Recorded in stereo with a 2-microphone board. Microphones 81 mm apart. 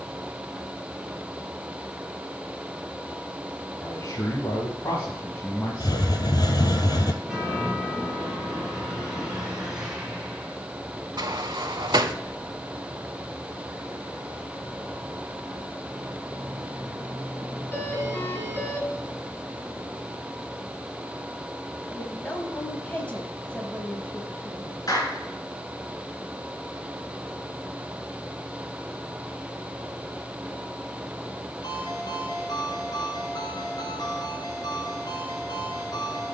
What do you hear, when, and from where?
3.8 s a man speaking: 45° left (ahead or behind), 2.0 m; by 6.1 s 20° left (ahead or behind), 2.5 m
5.8 s a hiss: 60° left (ahead or behind), 1.0 m
7.2 s a chime: 10° right (ahead or behind), 4 m
11.2 s a sliding door: 65° right (ahead or behind), 0.6 m
17.7 s a doorbell: 25° left (ahead or behind), 2.5 m
21.9 s a woman speaking: 20° left (ahead or behind), 1.3 m
24.9 s a clap: 50° left (ahead or behind), 3 m
31.6 s a ringtone: 60° left (ahead or behind), 2.5 m